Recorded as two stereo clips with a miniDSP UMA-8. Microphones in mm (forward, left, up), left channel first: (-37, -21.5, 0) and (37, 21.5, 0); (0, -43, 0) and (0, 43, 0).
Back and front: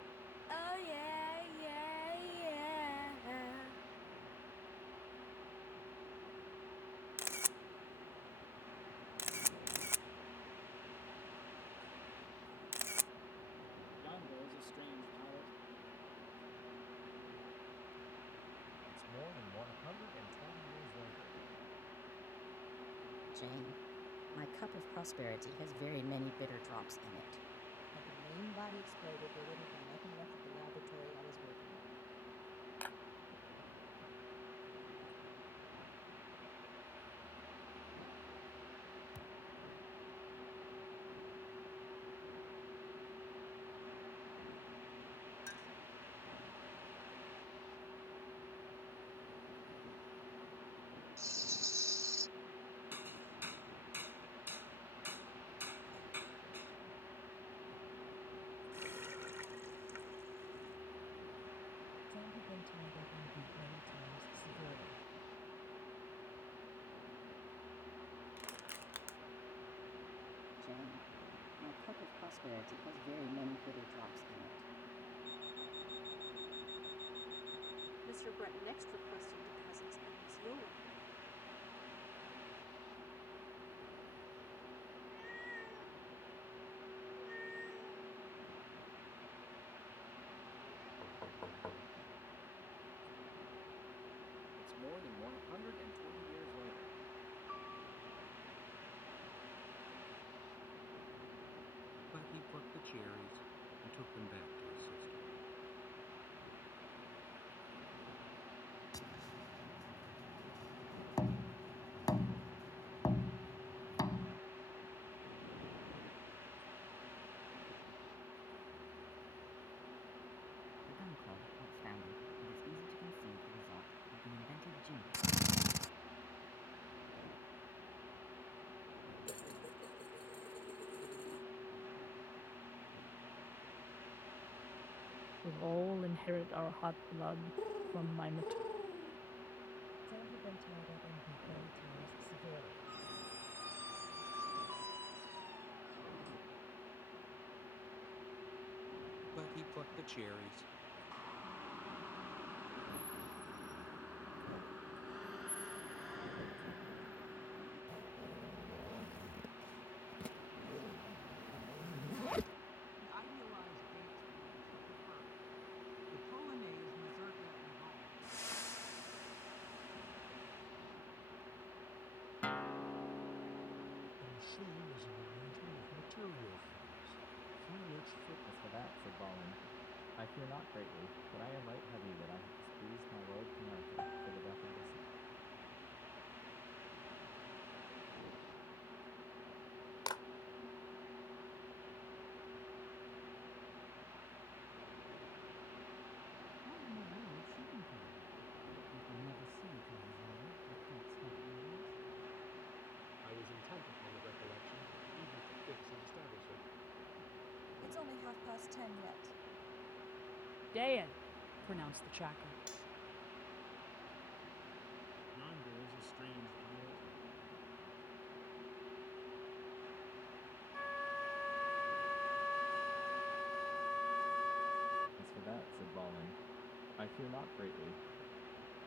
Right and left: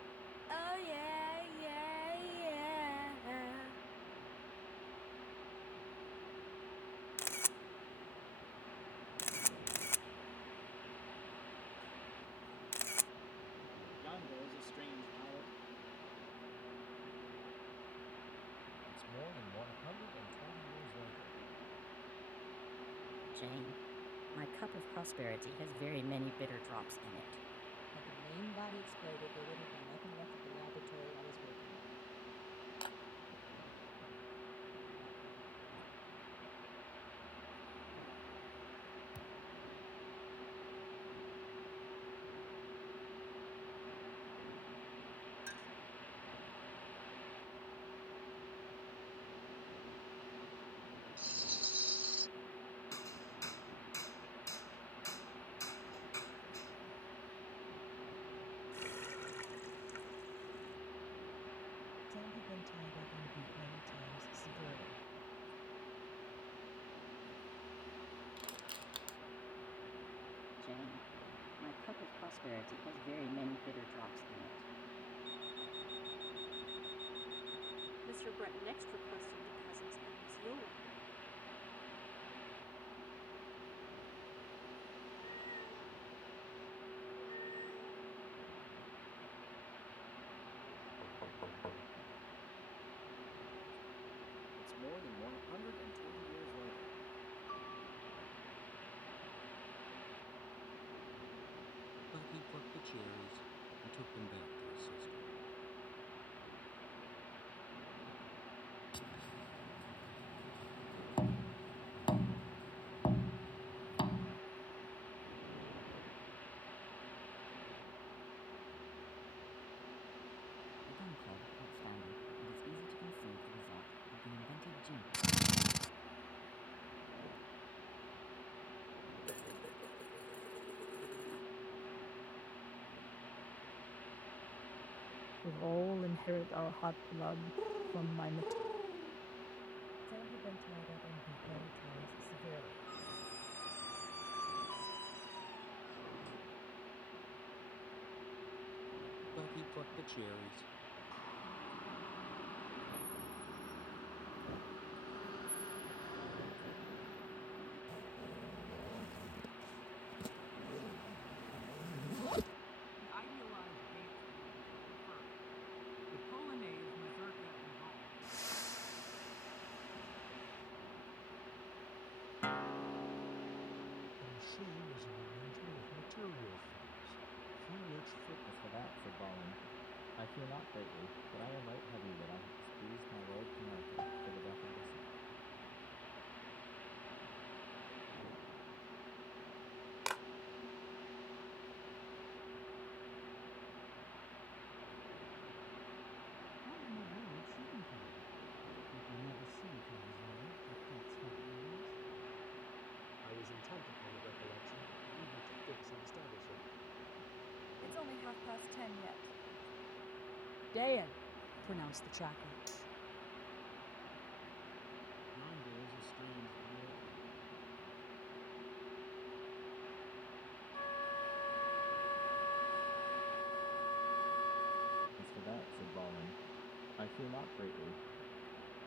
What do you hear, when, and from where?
0.5 s singing: 150° left
7.2 s a camera shutter: 30° right
14.0 s a man speaking: 170° right
18.9 s a man speaking: 95° right
23.3 s a woman speaking: 155° left
27.9 s a woman speaking: 105° right
32.8 s a clap: 80° right
39.1 s a thud: 65° right
45.5 s a clink: 150° left
51.2 s a rattle: 35° left
52.9 s hammering: 35° right
58.7 s a running tap: 30° right
62.1 s a woman speaking: 140° right
68.4 s crushing: 90° left
70.6 s a woman speaking: 15° right
75.2 s an alarm clock: 160° left
78.0 s a woman speaking: 155° left
85.0 s a cat meowing: 65° right
91.0 s knocking: 85° right
94.6 s a man speaking: 50° right
97.5 s a piano: 50° right
102.1 s a man speaking: 80° right
108.9 s tapping: 105° right
120.9 s a man speaking: 75° right
125.1 s a drill: 10° right
129.3 s dishes clattering: 165° right
135.4 s a woman speaking: 45° right
137.6 s a bird: 170° right
140.1 s a woman speaking: 155° right
142.9 s a squeak: 30° right
149.3 s a man speaking: 65° right
151.1 s a siren: 55° right; by 157.8 s 60° right
157.9 s a zipper: 75° right
163.0 s a woman speaking: 20° right
168.2 s breathing: 115° right
172.4 s a guitar: 105° right
174.2 s a man speaking: 125° right
178.5 s a man speaking: 85° right
184.0 s a piano: 90° right
190.1 s a clap: 175° left
196.7 s a man speaking: 35° right
203.2 s a man speaking: 45° right
207.8 s a woman speaking: 20° right
210.7 s a woman speaking: 45° right
212.7 s cutlery clinking: 50° right
215.3 s a man speaking: 60° right
220.7 s a flute: 65° right
225.2 s a man speaking: 70° right